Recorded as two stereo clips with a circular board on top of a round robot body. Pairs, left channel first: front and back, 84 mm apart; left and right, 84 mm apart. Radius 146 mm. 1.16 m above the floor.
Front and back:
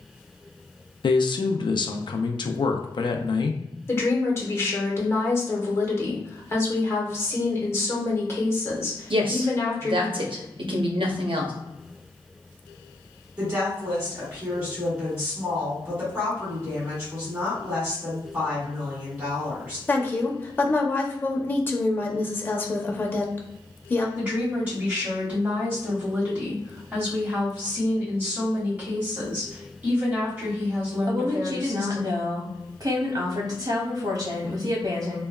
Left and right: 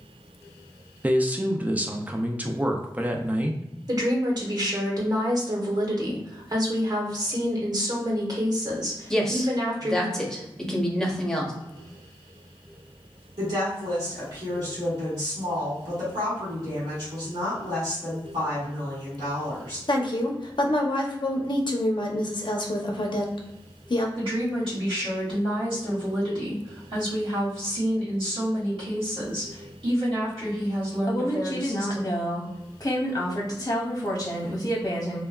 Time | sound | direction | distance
1.0 | a man speaking | 20° right | 0.5 m
3.9 | a woman speaking | 55° right | 1.1 m
9.1 | a woman speaking | 170° left | 0.7 m
13.4 | a woman speaking | 115° right | 1.8 m
19.9 | a woman speaking | 65° left | 0.7 m
24.2 | a woman speaking | 115° right | 1.6 m
31.0 | a woman speaking | 140° left | 0.6 m